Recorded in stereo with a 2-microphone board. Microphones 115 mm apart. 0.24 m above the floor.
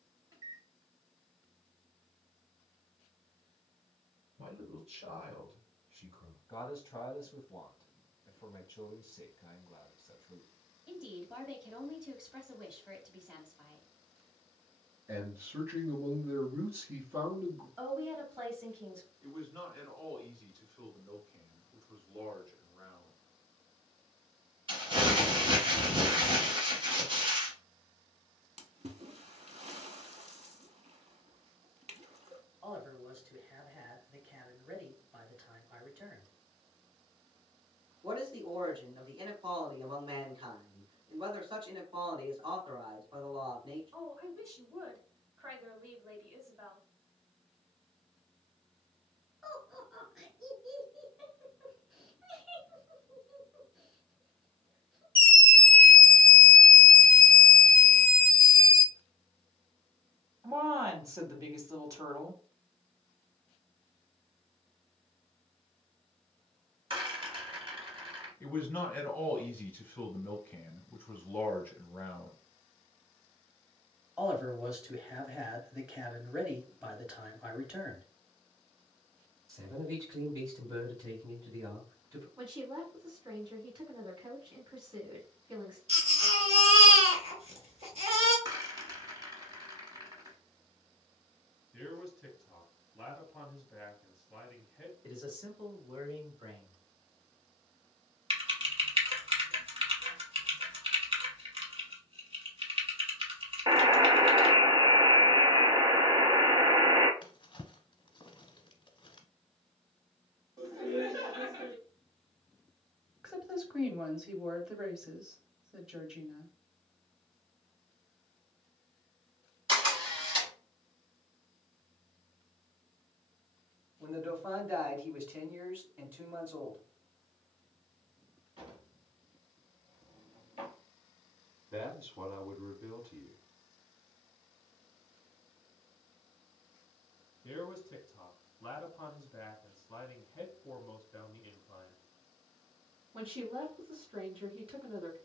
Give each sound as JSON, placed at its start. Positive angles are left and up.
{"t": 0.3, "sound": "a microwave", "side_deg": -30, "distance_m": 1.3}
{"t": 4.4, "sound": "a man speaking", "side_deg": -65, "distance_m": 2.0}
{"t": 6.5, "sound": "a man speaking", "side_deg": 25, "distance_m": 1.0}
{"t": 10.9, "sound": "a woman speaking", "side_deg": -5, "distance_m": 1.0}
{"t": 15.1, "sound": "a man speaking", "side_deg": -25, "distance_m": 1.8}
{"t": 17.8, "sound": "a woman speaking", "side_deg": -25, "distance_m": 1.4}
{"t": 19.2, "sound": "a man speaking", "side_deg": -40, "distance_m": 1.8}
{"t": 24.7, "sound": "crumpling", "side_deg": -50, "distance_m": 1.3}
{"t": 28.6, "sound": "a splash", "side_deg": -70, "distance_m": 0.5}
{"t": 32.6, "sound": "a man speaking", "side_deg": -20, "distance_m": 1.4}
{"t": 38.0, "sound": "a man speaking", "side_deg": -45, "distance_m": 1.8}
{"t": 43.9, "sound": "a woman speaking", "side_deg": -25, "distance_m": 1.1}
{"t": 49.4, "sound": "laughter", "side_deg": -5, "distance_m": 1.4}
{"t": 55.1, "sound": "a scream", "side_deg": -50, "distance_m": 1.7}
{"t": 60.4, "sound": "a woman speaking", "side_deg": -30, "distance_m": 1.0}
{"t": 66.9, "sound": "a rattle", "side_deg": -50, "distance_m": 1.2}
{"t": 68.4, "sound": "a man speaking", "side_deg": 15, "distance_m": 1.1}
{"t": 74.2, "sound": "a man speaking", "side_deg": -10, "distance_m": 1.1}
{"t": 79.5, "sound": "a man speaking", "side_deg": -30, "distance_m": 1.6}
{"t": 82.4, "sound": "a woman speaking", "side_deg": -45, "distance_m": 1.7}
{"t": 85.9, "sound": "a baby crying", "side_deg": -70, "distance_m": 2.0}
{"t": 88.5, "sound": "a rattle", "side_deg": -35, "distance_m": 0.9}
{"t": 91.7, "sound": "a man speaking", "side_deg": 0, "distance_m": 1.9}
{"t": 95.0, "sound": "a man speaking", "side_deg": -50, "distance_m": 1.8}
{"t": 98.3, "sound": "typing on a keyboard", "side_deg": -55, "distance_m": 0.9}
{"t": 103.7, "sound": "a buzzer", "side_deg": -40, "distance_m": 0.5}
{"t": 107.2, "sound": "a drawer", "side_deg": 40, "distance_m": 0.7}
{"t": 110.6, "sound": "laughter", "side_deg": -30, "distance_m": 1.4}
{"t": 113.2, "sound": "a woman speaking", "side_deg": -5, "distance_m": 0.9}
{"t": 119.7, "sound": "a camera shutter", "side_deg": -50, "distance_m": 1.3}
{"t": 124.0, "sound": "a man speaking", "side_deg": -15, "distance_m": 1.0}
{"t": 128.6, "sound": "a drawer", "side_deg": -55, "distance_m": 1.3}
{"t": 131.7, "sound": "a man speaking", "side_deg": -20, "distance_m": 1.3}
{"t": 137.4, "sound": "a man speaking", "side_deg": 20, "distance_m": 1.2}
{"t": 143.1, "sound": "a woman speaking", "side_deg": -55, "distance_m": 1.8}